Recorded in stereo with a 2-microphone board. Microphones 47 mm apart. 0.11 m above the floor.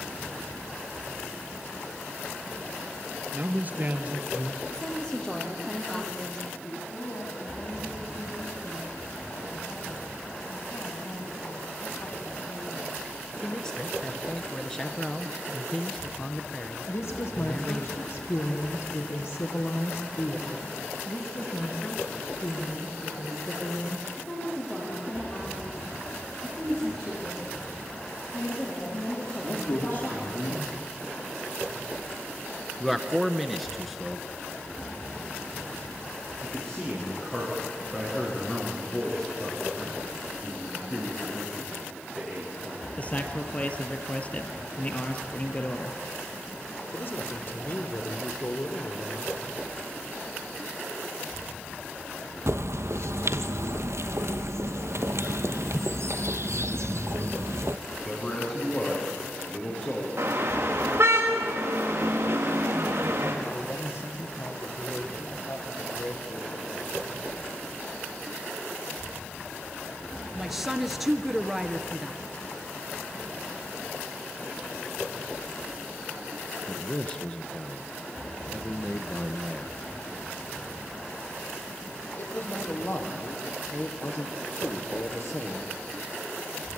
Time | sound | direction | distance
3.3 | a man speaking | 35° right (ahead or behind) | 1.6 m
4.7 | a woman speaking | 15° left (ahead or behind) | 4 m
6.6 | a woman speaking | 65° left (ahead or behind) | 6 m
13.4 | a man speaking | 15° left (ahead or behind) | 1.4 m
16.9 | a woman speaking | 60° left (ahead or behind) | 4 m
21.1 | a woman speaking | 65° left (ahead or behind) | 6 m
24.2 | a woman speaking | 25° left (ahead or behind) | 7.5 m
29.4 | a man speaking | 70° left (ahead or behind) | 4 m
32.8 | a man speaking | centre (ahead or behind) | 1.3 m
36.4 | a man speaking | 15° left (ahead or behind) | 8 m
43.0 | a man speaking | 30° left (ahead or behind) | 2 m
46.9 | a man speaking | 50° left (ahead or behind) | 2.5 m
52.5 | a bird | 70° right (ahead or behind) | 0.9 m
57.9 | a man speaking | 35° left (ahead or behind) | 8 m
60.2 | a car horn | 50° right (ahead or behind) | 7 m
63.5 | a man speaking | 60° left (ahead or behind) | 5 m
70.3 | a woman speaking | 5° right (ahead or behind) | 1.6 m
76.7 | a man speaking | 30° left (ahead or behind) | 1.1 m
82.2 | a man speaking | 50° left (ahead or behind) | 4 m